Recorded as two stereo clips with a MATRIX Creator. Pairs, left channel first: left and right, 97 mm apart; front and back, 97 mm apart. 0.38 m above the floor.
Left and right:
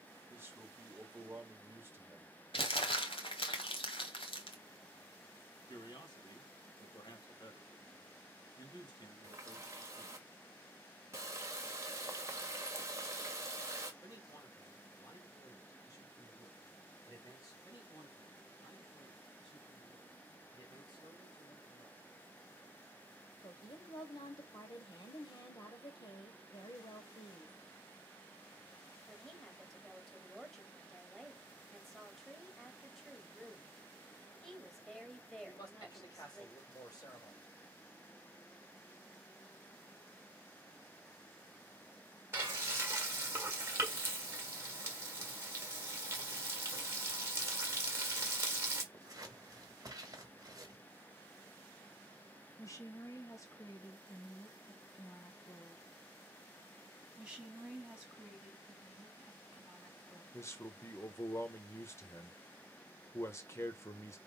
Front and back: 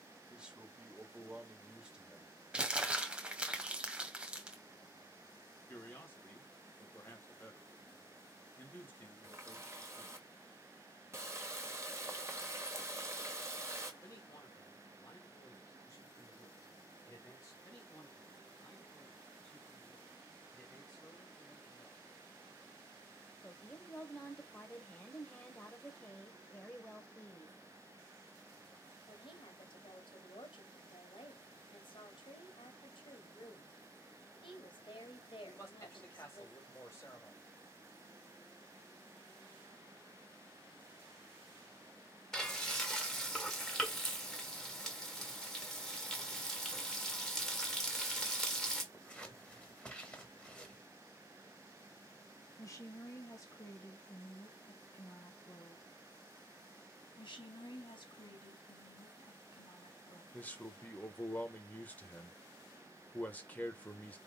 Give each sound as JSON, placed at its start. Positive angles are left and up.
{"t": 0.3, "sound": "a man speaking", "azimuth_deg": -115, "distance_m": 1.1}
{"t": 2.5, "sound": "crumpling", "azimuth_deg": 100, "distance_m": 1.2}
{"t": 5.7, "sound": "a man speaking", "azimuth_deg": 65, "distance_m": 1.8}
{"t": 9.2, "sound": "a running tap", "azimuth_deg": -135, "distance_m": 1.0}
{"t": 14.0, "sound": "a man speaking", "azimuth_deg": 50, "distance_m": 2.0}
{"t": 17.6, "sound": "a man speaking", "azimuth_deg": 75, "distance_m": 2.0}
{"t": 23.4, "sound": "a woman speaking", "azimuth_deg": 75, "distance_m": 1.3}
{"t": 29.1, "sound": "a woman speaking", "azimuth_deg": 5, "distance_m": 1.9}
{"t": 35.5, "sound": "a man speaking", "azimuth_deg": 60, "distance_m": 2.5}
{"t": 42.3, "sound": "frying", "azimuth_deg": -80, "distance_m": 1.5}
{"t": 48.9, "sound": "scissors", "azimuth_deg": -75, "distance_m": 1.4}
{"t": 52.6, "sound": "a woman speaking", "azimuth_deg": 45, "distance_m": 1.3}
{"t": 57.2, "sound": "a woman speaking", "azimuth_deg": -5, "distance_m": 2.0}
{"t": 60.3, "sound": "a man speaking", "azimuth_deg": 60, "distance_m": 0.9}